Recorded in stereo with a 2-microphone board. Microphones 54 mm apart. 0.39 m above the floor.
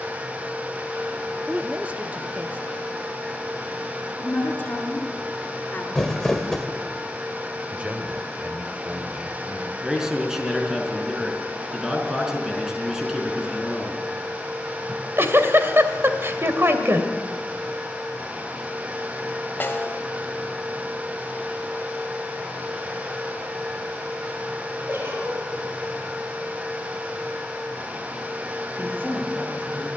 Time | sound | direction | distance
1.5 | a woman speaking | 25° right (ahead or behind) | 0.9 m
4.2 | a woman speaking | 30° left (ahead or behind) | 6 m
6.0 | crumpling | 10° left (ahead or behind) | 1.6 m
7.7 | a man speaking | 25° right (ahead or behind) | 2 m
9.8 | a man speaking | 10° right (ahead or behind) | 4.5 m
14.9 | a giggle | 50° right (ahead or behind) | 2 m
19.6 | a snare drum | 35° left (ahead or behind) | 1.8 m
24.9 | a giggle | 45° right (ahead or behind) | 6.5 m
28.8 | a woman speaking | 40° right (ahead or behind) | 8.5 m